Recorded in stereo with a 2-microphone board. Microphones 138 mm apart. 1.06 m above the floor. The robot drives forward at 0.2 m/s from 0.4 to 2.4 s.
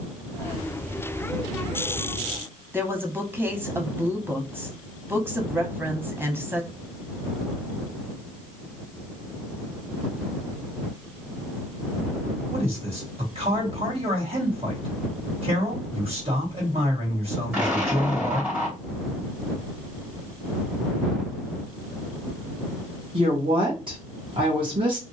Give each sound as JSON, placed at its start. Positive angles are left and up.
{"t": 2.7, "sound": "a woman speaking", "side_deg": -15, "distance_m": 0.9}
{"t": 12.5, "sound": "a man speaking", "side_deg": -40, "distance_m": 1.7}
{"t": 17.5, "sound": "an explosion", "side_deg": -10, "distance_m": 1.9}
{"t": 23.1, "sound": "a woman speaking", "side_deg": -35, "distance_m": 1.1}